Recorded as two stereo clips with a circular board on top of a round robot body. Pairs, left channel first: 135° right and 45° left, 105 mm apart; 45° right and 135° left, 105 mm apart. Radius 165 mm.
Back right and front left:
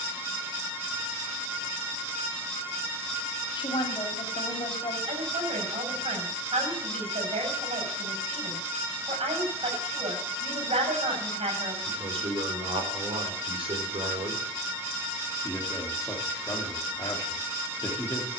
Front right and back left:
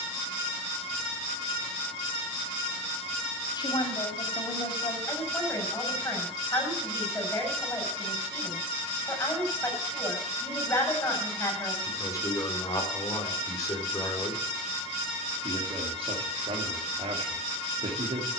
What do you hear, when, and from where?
3.5 s a woman speaking: 95° right, 3 m
5.1 s a woman speaking: 20° left, 8 m
11.8 s a man speaking: 10° left, 4 m
15.4 s a man speaking: 160° left, 2.5 m